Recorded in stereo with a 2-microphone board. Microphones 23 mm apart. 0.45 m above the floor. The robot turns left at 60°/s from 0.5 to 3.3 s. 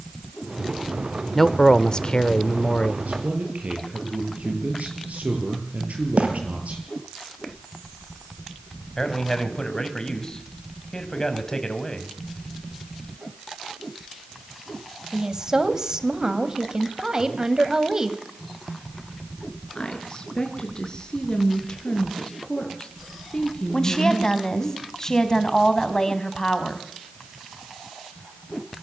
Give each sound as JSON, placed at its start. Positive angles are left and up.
{"t": 1.4, "sound": "a man speaking", "azimuth_deg": 170, "distance_m": 1.1}
{"t": 3.1, "sound": "a man speaking", "side_deg": -80, "distance_m": 8.0}
{"t": 6.2, "sound": "a bird", "side_deg": -70, "distance_m": 5.5}
{"t": 9.0, "sound": "a man speaking", "side_deg": 25, "distance_m": 3.5}
{"t": 15.1, "sound": "a woman speaking", "side_deg": -25, "distance_m": 2.5}
{"t": 19.8, "sound": "a woman speaking", "side_deg": 30, "distance_m": 6.0}
{"t": 23.7, "sound": "a woman speaking", "side_deg": 25, "distance_m": 3.5}